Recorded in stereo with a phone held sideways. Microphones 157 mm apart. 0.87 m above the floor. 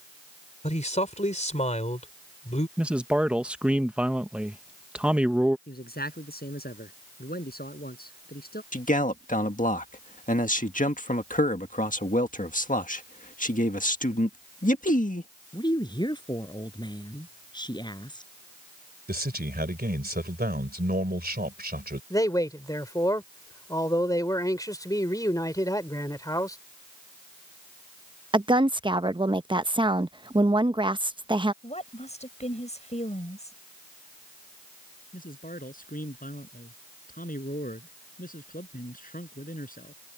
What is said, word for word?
But he softly smiled, blew... Missus Bartle screamed violently. Tommy roared. He was exactly the same as ever, and Wendy saw at once that he still... She galloped down a block, and as she jumped from a curb across a welter of slush, she gave a student, "Yippee!" "What are you here for, old man?" she asked. The city had again settled down to normal shop shutters. They waited, therefore, although they were anxious to be reunited at Granite House. A gun scabbard will make that sound when one grasps the hand. What must have been his feelings? Missus Bartle screamed violently. Tommy roared. Missus Clubman shrunk within herself.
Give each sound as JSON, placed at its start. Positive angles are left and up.
{"t": 0.6, "sound": "a man speaking", "side_deg": 45}
{"t": 2.8, "sound": "a man speaking", "side_deg": -5}
{"t": 5.7, "sound": "a man speaking", "side_deg": 70}
{"t": 8.7, "sound": "a man speaking", "side_deg": 55}
{"t": 15.5, "sound": "a woman speaking", "side_deg": 25}
{"t": 19.1, "sound": "a man speaking", "side_deg": -75}
{"t": 22.1, "sound": "a man speaking", "side_deg": 20}
{"t": 28.3, "sound": "a woman speaking", "side_deg": -30}
{"t": 31.6, "sound": "a woman speaking", "side_deg": 45}
{"t": 35.1, "sound": "a man speaking", "side_deg": 60}